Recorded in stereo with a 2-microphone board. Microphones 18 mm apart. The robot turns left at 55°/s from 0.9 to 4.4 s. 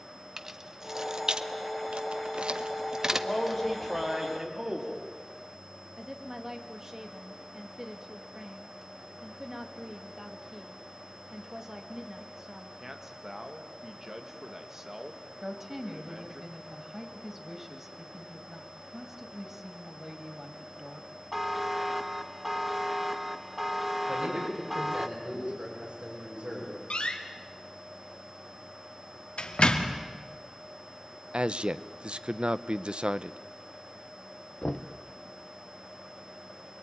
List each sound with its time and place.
0.4 s keys jangling: 25° right (ahead or behind), 1.0 m; by 4.1 s 20° left (ahead or behind), 1.0 m
3.1 s a man speaking: 45° left, 4 m; by 5.0 s 25° right, 4 m
6.0 s a woman speaking: 20° right (ahead or behind), 2.5 m
12.8 s a man speaking: 15° right (ahead or behind), 2 m
15.4 s a woman speaking: 20° right (ahead or behind), 2.5 m
21.3 s a buzzer: centre (ahead or behind), 0.9 m
24.1 s a man speaking: 65° right (ahead or behind), 6 m
26.9 s a door slam: 70° left (ahead or behind), 2.5 m
31.3 s a man speaking: 65° right (ahead or behind), 0.7 m
34.6 s knocking: 80° left, 1.0 m